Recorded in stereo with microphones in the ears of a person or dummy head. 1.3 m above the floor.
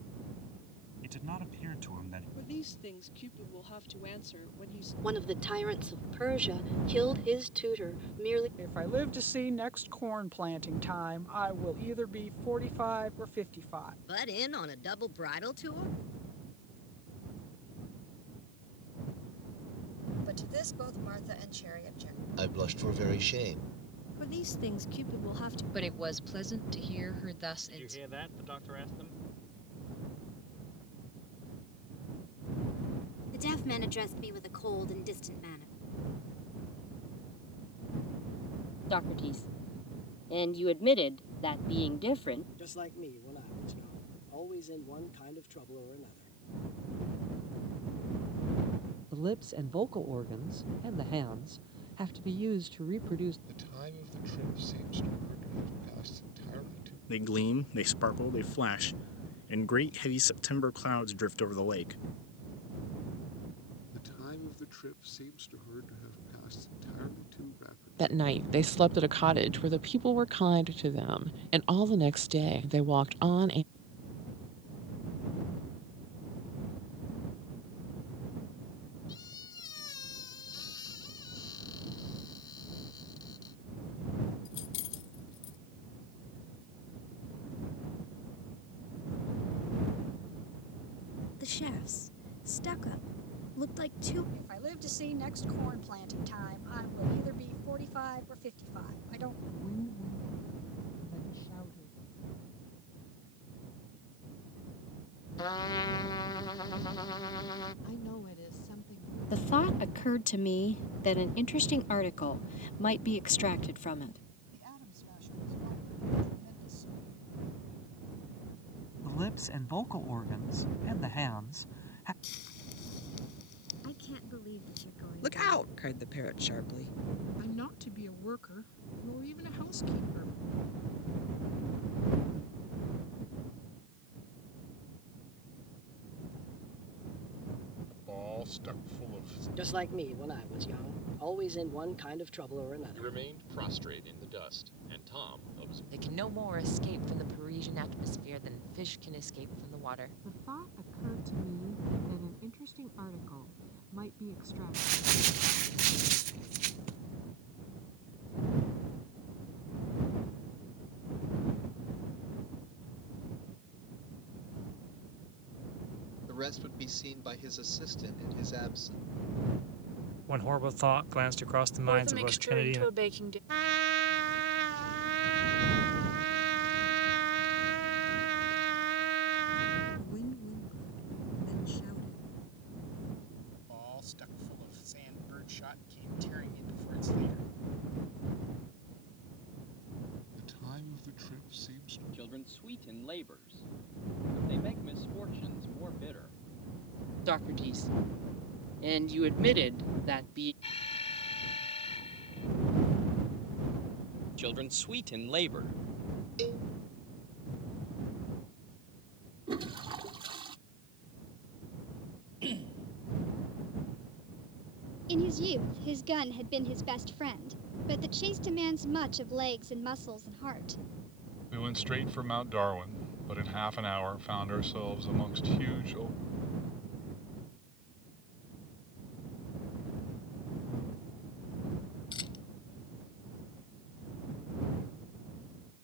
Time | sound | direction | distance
1.0 | a man speaking | 40° right (ahead or behind) | ?
2.4 | a woman speaking | 40° left (ahead or behind) | ?
5.0 | a woman speaking | 10° right (ahead or behind) | ?
8.6 | a woman speaking | 5° right (ahead or behind) | ?
14.1 | a woman speaking | 55° left (ahead or behind) | ?
20.3 | a woman speaking | 70° right (ahead or behind) | ?
22.4 | a man speaking | 65° right (ahead or behind) | ?
24.2 | a woman speaking | 80° left | ?
25.7 | a woman speaking | centre (ahead or behind) | ?
27.7 | a man speaking | centre (ahead or behind) | ?
33.3 | a woman speaking | 50° left (ahead or behind) | ?
38.9 | a man speaking | 30° left (ahead or behind) | ?
42.6 | a man speaking | 40° left (ahead or behind) | ?
49.1 | a man speaking | 20° right (ahead or behind) | ?
53.5 | a man speaking | 50° right (ahead or behind) | ?
57.1 | a man speaking | 70° left (ahead or behind) | ?
63.9 | a man speaking | 80° left | ?
68.0 | a woman speaking | 30° right (ahead or behind) | ?
79.1 | a squeak | 25° left (ahead or behind) | ?
84.5 | keys jangling | 70° left (ahead or behind) | ?
91.4 | a woman speaking | 60° left (ahead or behind) | ?
94.3 | a woman speaking | 75° right (ahead or behind) | ?
99.5 | a woman speaking | 20° left (ahead or behind) | ?
105.4 | a trumpet | 25° left (ahead or behind) | ?
107.8 | a woman speaking | 70° left (ahead or behind) | ?
109.3 | a woman speaking | 45° left (ahead or behind) | ?
114.5 | a woman speaking | 70° right (ahead or behind) | ?
119.0 | a man speaking | 15° left (ahead or behind) | ?
122.2 | frying | 60° left (ahead or behind) | ?
123.8 | a woman speaking | 60° left (ahead or behind) | ?
125.2 | a woman speaking | 55° left (ahead or behind) | ?
127.4 | a woman speaking | 85° left | ?
137.9 | a man speaking | centre (ahead or behind) | ?
139.6 | a man speaking | 10° right (ahead or behind) | ?
142.9 | a man speaking | 25° right (ahead or behind) | ?
145.9 | a woman speaking | 70° right (ahead or behind) | ?
150.2 | a woman speaking | 15° right (ahead or behind) | ?
154.7 | crumpling | 40° right (ahead or behind) | ?
166.3 | a man speaking | 25° right (ahead or behind) | ?
170.3 | a man speaking | 50° right (ahead or behind) | ?
171.9 | a woman speaking | 80° right | ?
173.5 | a trumpet | 65° right (ahead or behind) | ?
180.0 | a woman speaking | 55° left (ahead or behind) | ?
183.5 | a man speaking | 80° right | ?
190.4 | a man speaking | 80° right | ?
192.1 | a man speaking | 10° left (ahead or behind) | ?
197.3 | a man speaking | 60° right (ahead or behind) | ?
200.6 | an alarm | 35° left (ahead or behind) | ?
204.4 | a man speaking | 40° right (ahead or behind) | ?
206.4 | a cowbell | 45° right (ahead or behind) | ?
209.5 | a toilet flushing | 25° right (ahead or behind) | ?
212.4 | throat clearing | 20° right (ahead or behind) | ?
215.1 | a woman speaking | 30° right (ahead or behind) | ?
221.5 | a man speaking | 5° right (ahead or behind) | ?
232.1 | a dropped coin | 20° left (ahead or behind) | ?